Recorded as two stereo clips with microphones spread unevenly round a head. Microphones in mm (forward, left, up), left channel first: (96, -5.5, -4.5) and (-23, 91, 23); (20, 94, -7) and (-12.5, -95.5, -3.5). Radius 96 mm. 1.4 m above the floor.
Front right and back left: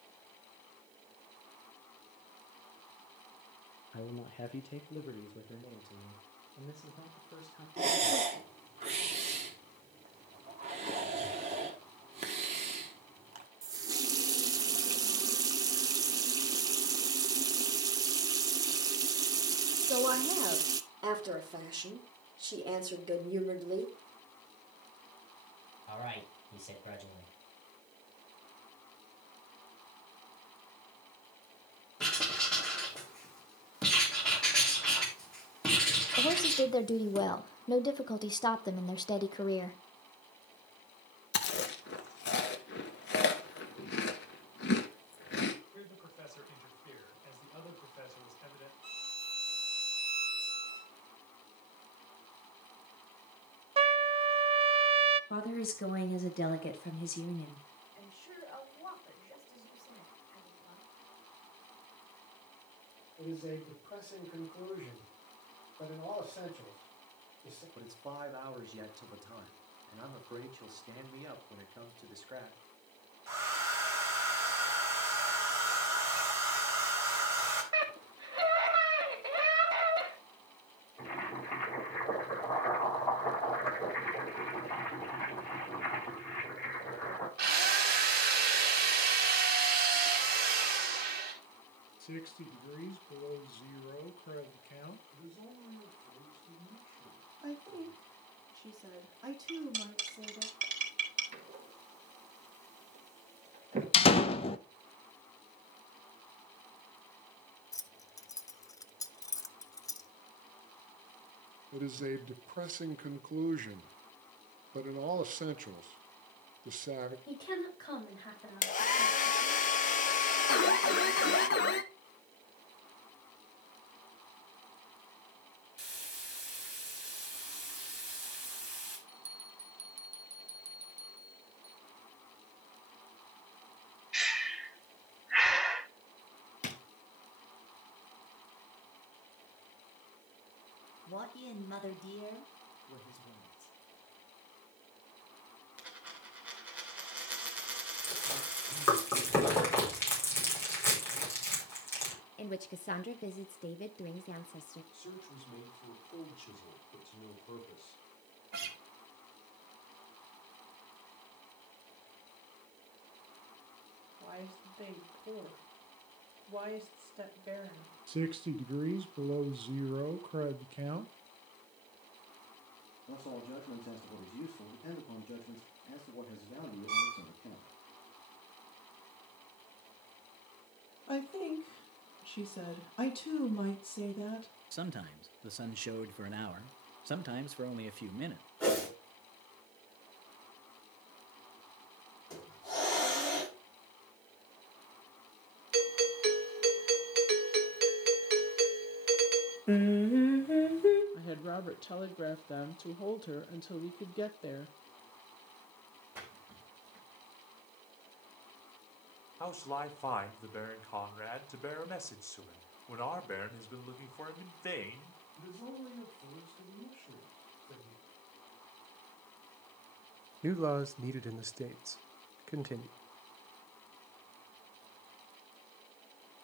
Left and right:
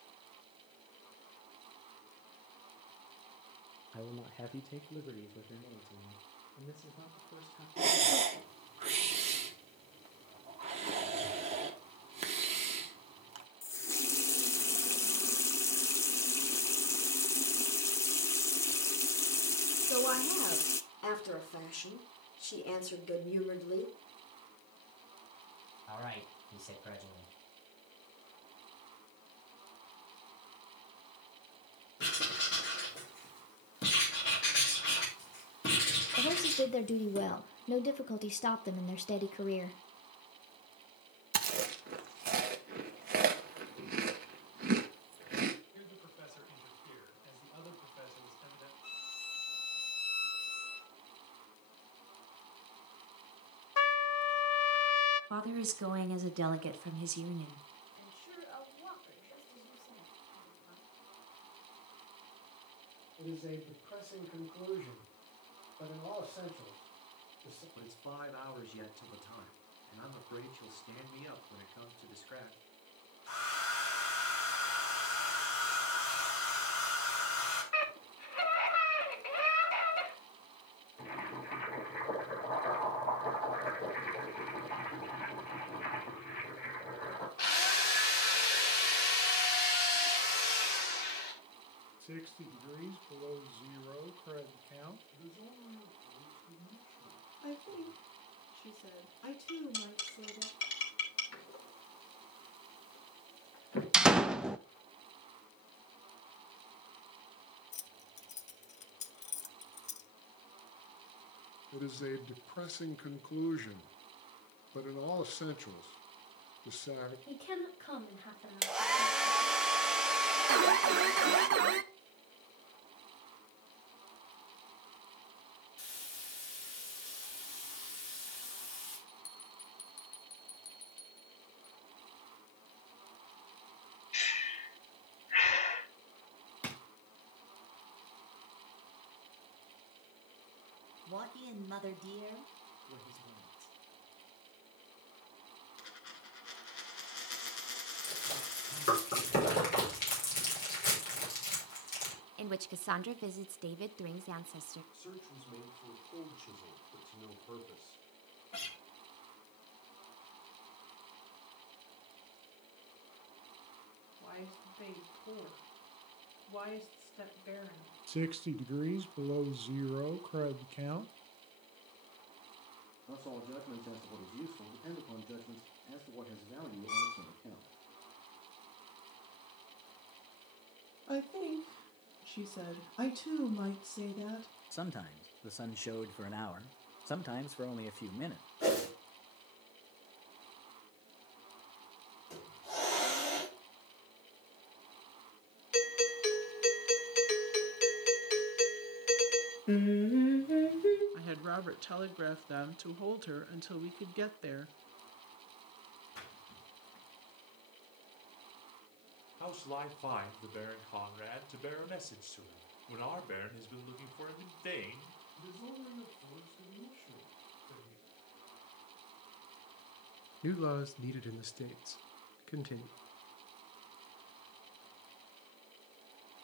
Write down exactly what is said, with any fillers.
I will not have you take liberties with your name to me, and this is not the first time. So I have, after a fashion, she answered good-humoredly. All right, he said grudgingly. The horses did their duty well. No difficulty stopped them in their steady career. Here the professor interfered, as the other professor was evident. Father is going as a delegate from his union. And sure a whopper, just as you said. It is a depressing conclusion. But in all essentials, it's... But it's five hours yet till the time, and I'm afraid she'll stand me up when it comes to the scrap. sixty degrees below zero, credit count. There's only a hallucination. I think, she said, I too might say that. It is a depressing conclusion, but in all essentials, the savage... He cannot come in half an hour. What in, mother dear? Were his words. In which Cassandra visits David Thring's ancestor. Search was made for a cold chisel, but to no purpose. Why is the baby poor? Why is the step barren? sixty degrees below zero, credit count. Thus all judgments as to what is useful depend upon judgments as to what has value on its own account. I think, she said, I too might say that. Sometimes the sun showed for an hour, sometimes for only a few minutes. I had Robert telegraph them to hold her until we could get there. How shall I find the Baron Conrad to bear a message to him, when our Baron has been looking for him in vain? There's only a first initiative, said he. New laws needed in the States. Continue.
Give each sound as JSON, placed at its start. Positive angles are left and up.
{"t": 3.9, "sound": "a man speaking", "azimuth_deg": -10, "distance_m": 0.5}
{"t": 7.8, "sound": "breathing", "azimuth_deg": -160, "distance_m": 1.1}
{"t": 13.6, "sound": "a running tap", "azimuth_deg": 150, "distance_m": 0.5}
{"t": 19.8, "sound": "a woman speaking", "azimuth_deg": 80, "distance_m": 3.0}
{"t": 25.9, "sound": "a man speaking", "azimuth_deg": 10, "distance_m": 6.0}
{"t": 32.0, "sound": "writing", "azimuth_deg": 45, "distance_m": 4.0}
{"t": 36.2, "sound": "a woman speaking", "azimuth_deg": 25, "distance_m": 1.0}
{"t": 41.3, "sound": "chewing", "azimuth_deg": -55, "distance_m": 1.0}
{"t": 45.7, "sound": "a man speaking", "azimuth_deg": 30, "distance_m": 7.5}
{"t": 48.8, "sound": "a violin", "azimuth_deg": 85, "distance_m": 3.0}
{"t": 53.8, "sound": "a trumpet", "azimuth_deg": 90, "distance_m": 0.6}
{"t": 55.3, "sound": "a woman speaking", "azimuth_deg": -85, "distance_m": 1.5}
{"t": 58.0, "sound": "a woman speaking", "azimuth_deg": 30, "distance_m": 7.0}
{"t": 63.2, "sound": "a man speaking", "azimuth_deg": 25, "distance_m": 6.0}
{"t": 67.8, "sound": "a man speaking", "azimuth_deg": 80, "distance_m": 2.5}
{"t": 73.3, "sound": "a hair dryer", "azimuth_deg": 75, "distance_m": 3.0}
{"t": 77.7, "sound": "a scream", "azimuth_deg": 80, "distance_m": 3.5}
{"t": 81.0, "sound": "boiling", "azimuth_deg": 35, "distance_m": 8.5}
{"t": 87.4, "sound": "a drill", "azimuth_deg": 125, "distance_m": 3.0}
{"t": 92.0, "sound": "a man speaking", "azimuth_deg": -20, "distance_m": 1.3}
{"t": 95.1, "sound": "a man speaking", "azimuth_deg": 30, "distance_m": 5.5}
{"t": 97.4, "sound": "a woman speaking", "azimuth_deg": 75, "distance_m": 3.5}
{"t": 99.5, "sound": "cutlery clinking", "azimuth_deg": 110, "distance_m": 3.5}
{"t": 101.3, "sound": "a door slam", "azimuth_deg": 100, "distance_m": 2.0}
{"t": 103.9, "sound": "a door slam", "azimuth_deg": -20, "distance_m": 0.6}
{"t": 107.7, "sound": "keys jangling", "azimuth_deg": 35, "distance_m": 0.7}
{"t": 111.7, "sound": "a man speaking", "azimuth_deg": 110, "distance_m": 1.0}
{"t": 117.3, "sound": "a woman speaking", "azimuth_deg": 25, "distance_m": 5.5}
{"t": 118.6, "sound": "a hair dryer", "azimuth_deg": -15, "distance_m": 0.8}
{"t": 120.5, "sound": "an alarm", "azimuth_deg": -65, "distance_m": 0.5}
{"t": 125.8, "sound": "frying", "azimuth_deg": 55, "distance_m": 4.5}
{"t": 129.1, "sound": "a bell", "azimuth_deg": 95, "distance_m": 2.0}
{"t": 134.1, "sound": "breathing", "azimuth_deg": 75, "distance_m": 0.5}
{"t": 136.6, "sound": "a drawer", "azimuth_deg": 0, "distance_m": 1.2}
{"t": 141.1, "sound": "a man speaking", "azimuth_deg": -70, "distance_m": 1.2}
{"t": 145.8, "sound": "a dropped coin", "azimuth_deg": 65, "distance_m": 3.0}
{"t": 148.0, "sound": "chewing", "azimuth_deg": 35, "distance_m": 5.0}
{"t": 152.4, "sound": "a woman speaking", "azimuth_deg": -95, "distance_m": 0.5}
{"t": 154.9, "sound": "a man speaking", "azimuth_deg": 15, "distance_m": 4.5}
{"t": 158.5, "sound": "a guitar", "azimuth_deg": 140, "distance_m": 1.8}
{"t": 164.2, "sound": "a woman speaking", "azimuth_deg": 90, "distance_m": 3.0}
{"t": 168.1, "sound": "a man speaking", "azimuth_deg": -155, "distance_m": 0.5}
{"t": 173.1, "sound": "a man speaking", "azimuth_deg": 5, "distance_m": 2.0}
{"t": 176.9, "sound": "a violin", "azimuth_deg": 130, "distance_m": 2.5}
{"t": 181.1, "sound": "a woman speaking", "azimuth_deg": 15, "distance_m": 3.0}
{"t": 184.7, "sound": "a man speaking", "azimuth_deg": 155, "distance_m": 0.5}
{"t": 188.6, "sound": "a whoosh", "azimuth_deg": 40, "distance_m": 7.0}
{"t": 192.3, "sound": "a hiss", "azimuth_deg": 25, "distance_m": 8.5}
{"t": 195.7, "sound": "a doorbell", "azimuth_deg": 130, "distance_m": 1.6}
{"t": 199.7, "sound": "singing", "azimuth_deg": 35, "distance_m": 1.8}
{"t": 201.1, "sound": "a woman speaking", "azimuth_deg": -100, "distance_m": 0.7}
{"t": 206.2, "sound": "a splash", "azimuth_deg": 65, "distance_m": 4.0}
{"t": 209.4, "sound": "a man speaking", "azimuth_deg": 35, "distance_m": 1.9}
{"t": 215.4, "sound": "a man speaking", "azimuth_deg": 35, "distance_m": 5.0}
{"t": 220.4, "sound": "a man speaking", "azimuth_deg": 65, "distance_m": 0.9}